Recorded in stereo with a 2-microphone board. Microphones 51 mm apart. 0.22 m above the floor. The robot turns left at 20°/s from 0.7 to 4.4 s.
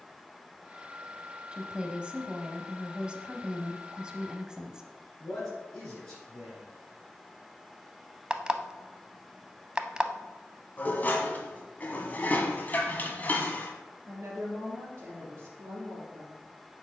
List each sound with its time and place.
1.5 s a woman speaking: 20° right (ahead or behind), 1.0 m; by 4.9 s 15° right (ahead or behind), 1.0 m
5.2 s a man speaking: 15° left (ahead or behind), 3 m
8.3 s an alarm clock: 20° right (ahead or behind), 0.6 m
10.8 s dishes clattering: 30° left (ahead or behind), 1.2 m
14.1 s a woman speaking: 50° right (ahead or behind), 3 m